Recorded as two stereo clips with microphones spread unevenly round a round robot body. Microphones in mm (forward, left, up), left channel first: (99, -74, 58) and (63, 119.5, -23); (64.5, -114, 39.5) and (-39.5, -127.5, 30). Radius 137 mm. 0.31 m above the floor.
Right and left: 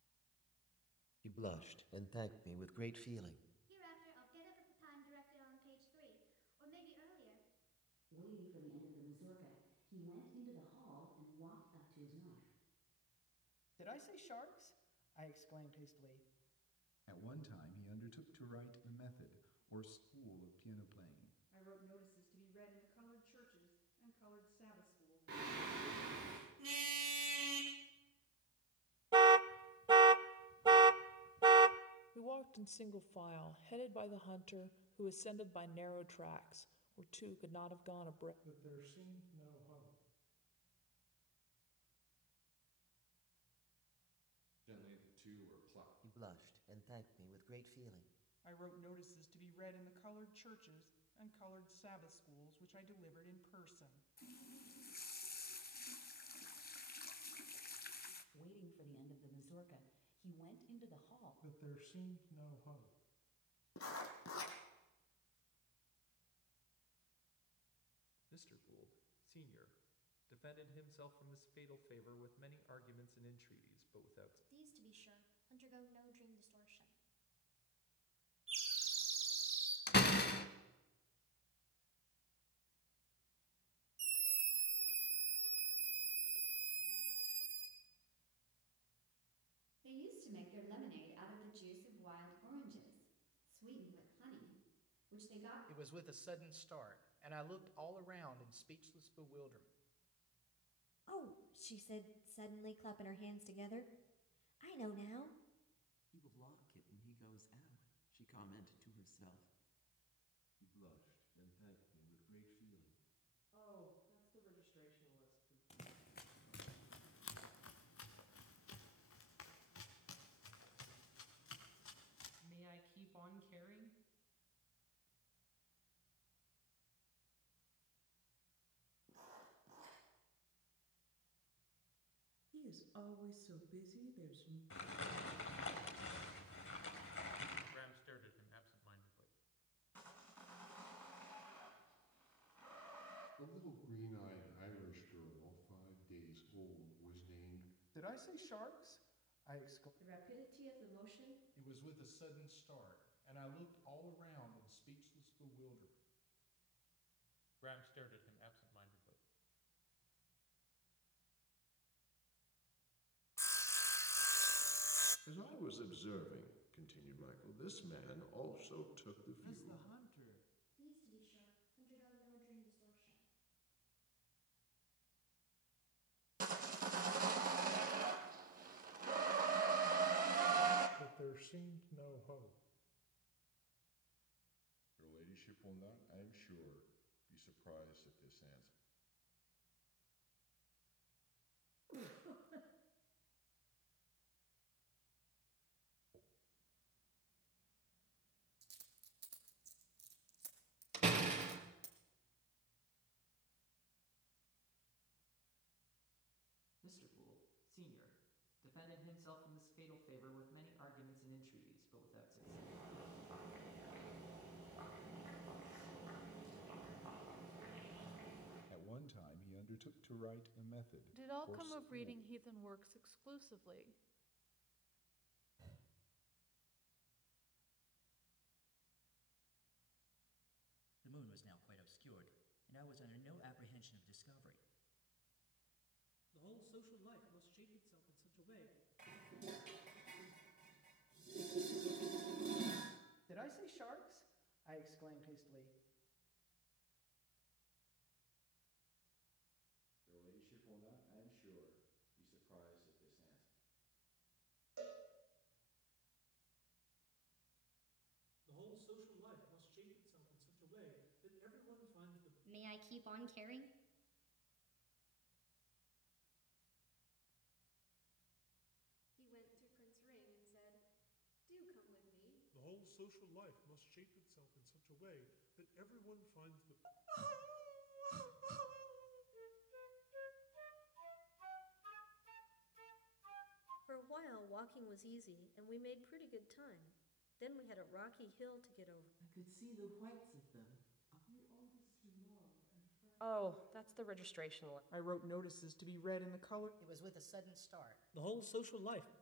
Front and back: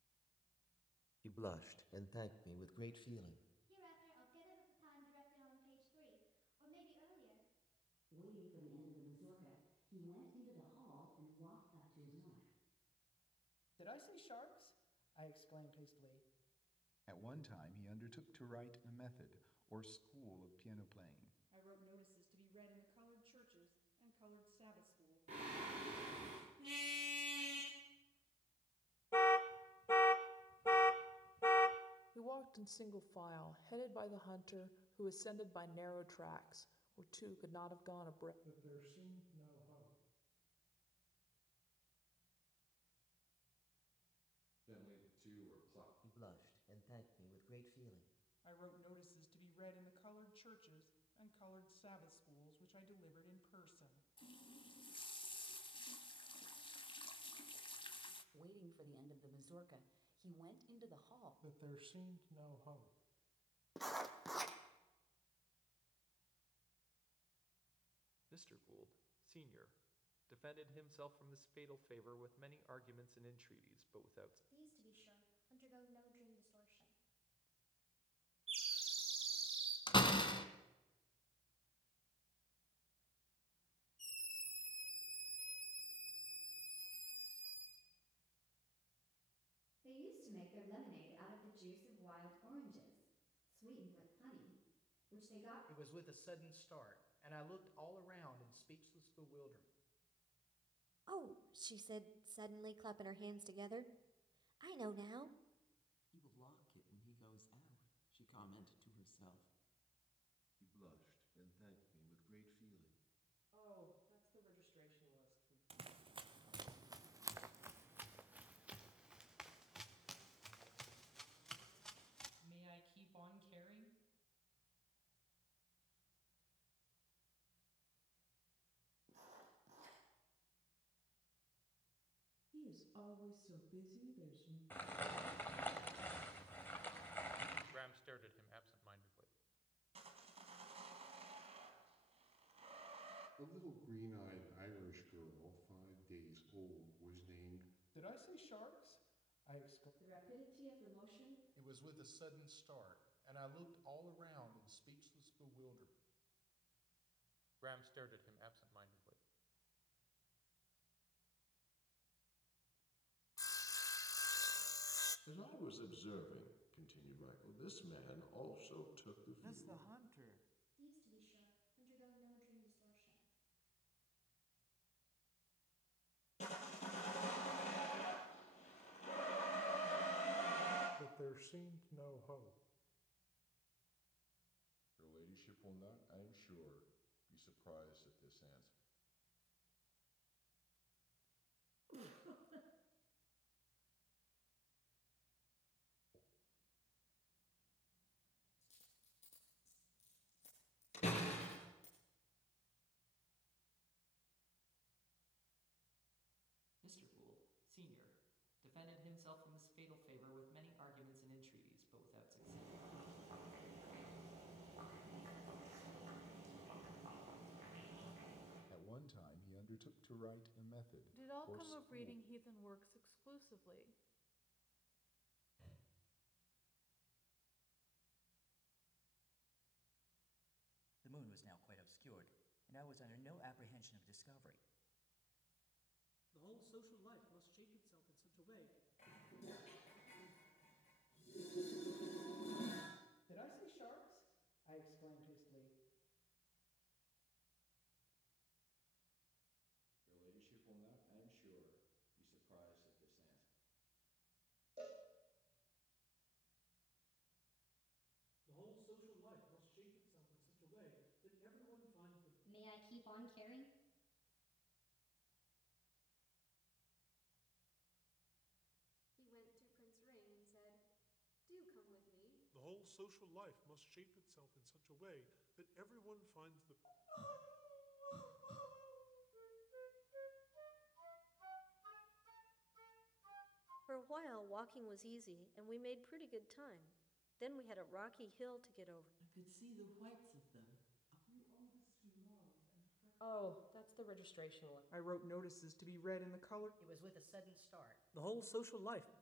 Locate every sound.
1.2 s a man speaking: 45° right, 1.1 m; by 3.5 s 35° left, 1.7 m
3.7 s a woman speaking: 130° left, 4.5 m
8.1 s a woman speaking: 130° left, 6 m
13.8 s a man speaking: 15° right, 2 m
17.1 s a man speaking: 75° right, 2.0 m
21.5 s a woman speaking: 145° right, 6 m
25.3 s singing: 150° left, 7 m
26.6 s a car horn: 120° left, 6 m
29.1 s an alarm: 75° left, 0.7 m
32.1 s a woman speaking: 10° right, 0.9 m
38.4 s a man speaking: 140° left, 6 m
44.7 s a man speaking: 115° left, 5.5 m
46.0 s a man speaking: 65° left, 1.5 m
48.4 s a woman speaking: 10° right, 2 m
54.2 s a running tap: 30° right, 1.6 m
58.3 s a woman speaking: 155° right, 1.8 m
61.4 s a man speaking: 150° right, 2 m
63.8 s writing: 80° right, 3 m
68.3 s a man speaking: 110° right, 1.2 m
74.5 s a woman speaking: 120° left, 2.5 m
78.5 s a bird: 150° left, 2.5 m
79.9 s a door slam: 35° right, 2 m
84.0 s a scream: 95° left, 6 m
89.8 s a woman speaking: 105° left, 9.5 m
95.7 s a man speaking: 80° left, 1.6 m
101.1 s a woman speaking: 155° right, 1.2 m
106.1 s a woman speaking: 25° right, 3 m
110.6 s a man speaking: 80° right, 4.5 m
113.5 s a woman speaking: 155° right, 6 m
115.7 s running footsteps: 145° right, 1.5 m; by 122.3 s 75° right, 4.5 m
122.4 s a woman speaking: 165° left, 2.5 m
129.1 s writing: 165° left, 5 m
132.5 s a woman speaking: 130° left, 3.5 m
134.7 s crumpling: 65° right, 5 m
137.7 s a man speaking: 100° right, 1.8 m
139.9 s sawing: 170° right, 2.5 m
143.4 s a man speaking: 115° right, 5.5 m
147.9 s a man speaking: 5° left, 2 m
150.0 s a woman speaking: 135° left, 6.5 m
151.6 s a man speaking: 155° right, 2 m
157.6 s a man speaking: 155° right, 1.3 m
163.4 s sawing: 30° left, 0.5 m
165.3 s a man speaking: 15° right, 3.5 m
169.4 s a man speaking: 110° right, 2 m
170.8 s a woman speaking: 165° right, 7 m
176.4 s sawing: 55° left, 2.5 m
181.0 s a man speaking: 35° right, 1.5 m
185.0 s a man speaking: 25° right, 1.8 m
191.9 s a giggle: 155° left, 2.5 m
196.1 s a dropped coin: 65° left, 3 m
200.9 s a door slam: 50° left, 3.5 m
206.8 s a man speaking: 165° right, 4 m
212.4 s boiling: 175° left, 8 m
218.7 s a man speaking: 10° right, 1.5 m
221.1 s a woman speaking: 75° left, 1.0 m
225.6 s breathing: 95° left, 1.5 m
231.0 s a man speaking: 55° right, 1.8 m
236.3 s a man speaking: 45° right, 5 m
239.0 s dishes clattering: 55° left, 4 m
243.3 s a man speaking: 25° left, 2.5 m
250.1 s a man speaking: 175° right, 8 m
254.8 s a cowbell: 130° left, 7.5 m
258.5 s a man speaking: 80° left, 8.5 m
262.4 s a woman speaking: 60° left, 2.5 m
269.2 s a woman speaking: 50° right, 5 m
272.5 s a man speaking: 100° right, 1.5 m
276.9 s crying: 65° left, 1.4 m
279.3 s a flute: 140° left, 1.2 m
283.9 s a woman speaking: 80° right, 0.9 m
289.2 s a woman speaking: 175° left, 4 m
291.3 s a woman speaking: 175° left, 6 m
293.2 s a woman speaking: 30° left, 1.5 m
294.9 s a woman speaking: 15° left, 0.9 m
296.8 s a man speaking: 120° left, 1.5 m
298.1 s a man speaking: 25° right, 1.0 m